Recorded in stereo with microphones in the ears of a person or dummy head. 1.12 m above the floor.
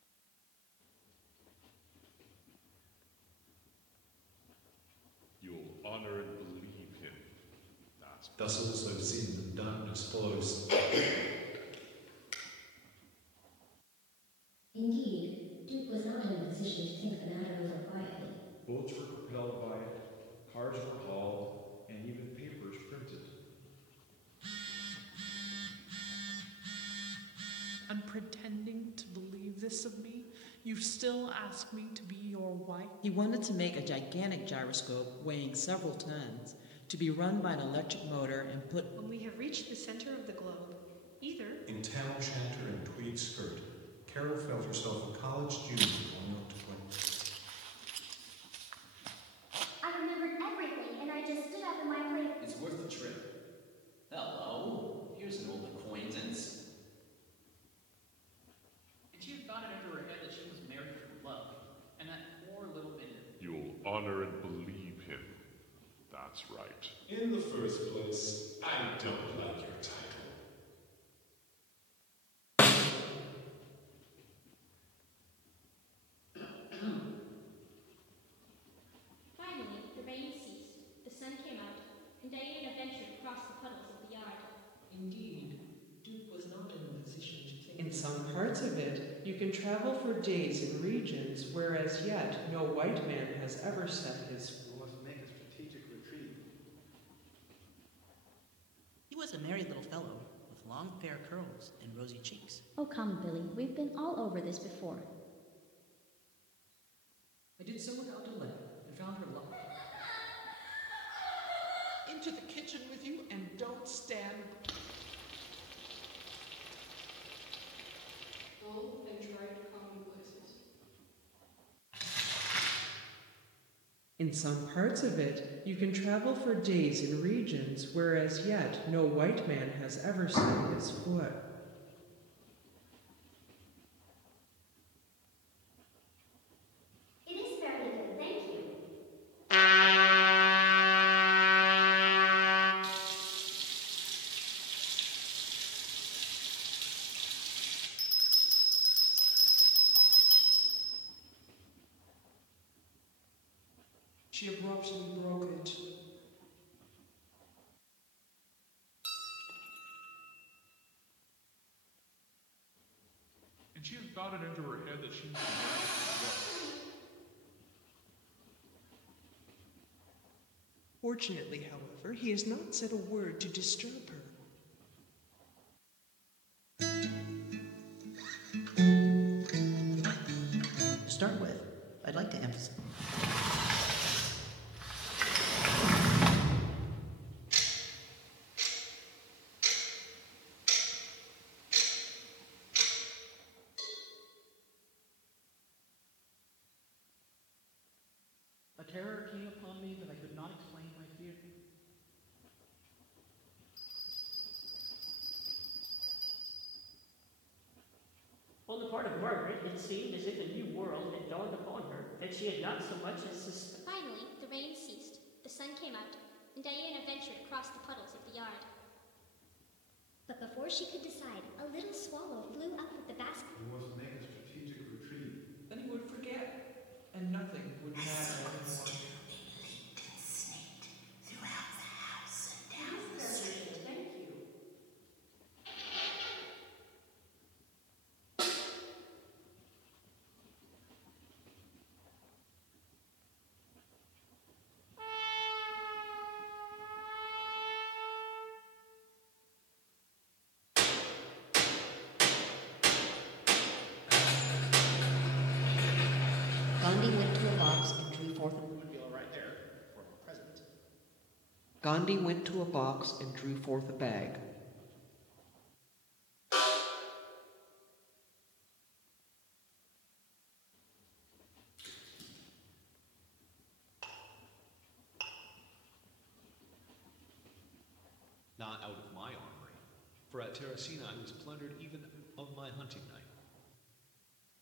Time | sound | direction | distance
5.4 | a man speaking | 20° left (ahead or behind) | 0.9 m
8.4 | a man speaking | 55° right (ahead or behind) | 1.5 m
10.7 | throat clearing | 30° left (ahead or behind) | 0.9 m
14.7 | a woman speaking | 85° left | 4.5 m
18.7 | a man speaking | 45° left (ahead or behind) | 0.9 m
24.3 | a phone buzzing | 25° right (ahead or behind) | 0.6 m
27.9 | a woman speaking | 60° right (ahead or behind) | 0.6 m
33.0 | a woman speaking | 55° left (ahead or behind) | 0.6 m
39.0 | a woman speaking | 60° right (ahead or behind) | 1.0 m
41.7 | a man speaking | 65° right (ahead or behind) | 1.4 m
45.8 | a zipper | 40° right (ahead or behind) | 0.5 m
49.8 | a woman speaking | 15° right (ahead or behind) | 2 m
52.4 | a man speaking | 5° left (ahead or behind) | 2.5 m
59.1 | a man speaking | 15° right (ahead or behind) | 2 m
63.4 | a man speaking | 10° right (ahead or behind) | 0.6 m
67.1 | a man speaking | 65° left (ahead or behind) | 4 m
72.6 | a snare drum | 10° left (ahead or behind) | 0.6 m
76.3 | a cough | 55° left (ahead or behind) | 0.9 m
79.4 | a woman speaking | 40° left (ahead or behind) | 1.3 m
84.9 | a woman speaking | 65° left (ahead or behind) | 3.5 m
87.8 | a woman speaking | 30° right (ahead or behind) | 1.2 m
94.6 | a man speaking | 15° left (ahead or behind) | 2.5 m
99.1 | a man speaking | 80° right | 0.6 m
102.8 | a woman speaking | centre (ahead or behind) | 0.6 m
107.6 | a man speaking | 60° right (ahead or behind) | 1.1 m
109.5 | laughter | 25° left (ahead or behind) | 3 m
112.1 | a woman speaking | 30° right (ahead or behind) | 0.7 m
114.6 | boiling | 5° left (ahead or behind) | 1.1 m
118.6 | a woman speaking | 75° left (ahead or behind) | 4.5 m
121.9 | crumpling | 10° left (ahead or behind) | 1.9 m
124.2 | a woman speaking | 55° right (ahead or behind) | 0.5 m
130.3 | an explosion | 35° left (ahead or behind) | 1.0 m
137.3 | a woman speaking | 60° left (ahead or behind) | 4.5 m
139.5 | a trumpet | 40° left (ahead or behind) | 0.8 m
142.8 | a running tap | 25° right (ahead or behind) | 1.2 m
148.0 | a bell | 50° left (ahead or behind) | 2 m
154.3 | a woman speaking | 60° left (ahead or behind) | 1.4 m
159.0 | a bell | 10° right (ahead or behind) | 1.0 m
163.8 | a man speaking | 15° right (ahead or behind) | 0.9 m
165.3 | a cupboard door | 25° left (ahead or behind) | 1.5 m
171.0 | a woman speaking | 40° left (ahead or behind) | 0.6 m
176.8 | a guitar | 50° right (ahead or behind) | 0.6 m
181.1 | a man speaking | 80° right | 0.8 m
182.8 | a sliding door | 5° right (ahead or behind) | 0.8 m
187.5 | ticking | 15° right (ahead or behind) | 1.7 m
193.8 | a cowbell | 70° left (ahead or behind) | 2.5 m
198.8 | a man speaking | 5° right (ahead or behind) | 0.8 m
203.8 | a bell | 25° left (ahead or behind) | 3 m
208.7 | a man speaking | 15° left (ahead or behind) | 1.4 m
213.9 | a woman speaking | 15° left (ahead or behind) | 0.9 m
220.3 | a woman speaking | 35° left (ahead or behind) | 1.0 m
223.5 | a man speaking | 85° left | 3 m
225.7 | a woman speaking | 35° right (ahead or behind) | 1.7 m
227.9 | whispering | 15° left (ahead or behind) | 1.7 m
232.8 | a woman speaking | 85° left | 3 m
235.7 | a squeak | 40° left (ahead or behind) | 2.5 m
238.4 | a snare drum | 25° right (ahead or behind) | 1.2 m
245.0 | a trumpet | 20° right (ahead or behind) | 0.6 m
250.8 | a gunshot | 40° right (ahead or behind) | 0.9 m
254.1 | a squeak | 20° left (ahead or behind) | 0.7 m
256.8 | a woman speaking | 35° right (ahead or behind) | 1.0 m
258.7 | a man speaking | 20° right (ahead or behind) | 1.3 m
261.8 | a woman speaking | 5° left (ahead or behind) | 0.6 m
266.5 | a snare drum | 75° left (ahead or behind) | 1.9 m
271.8 | a crack | 60° left (ahead or behind) | 3 m
274.0 | a clink | 20° right (ahead or behind) | 1.2 m
278.6 | a man speaking | centre (ahead or behind) | 0.8 m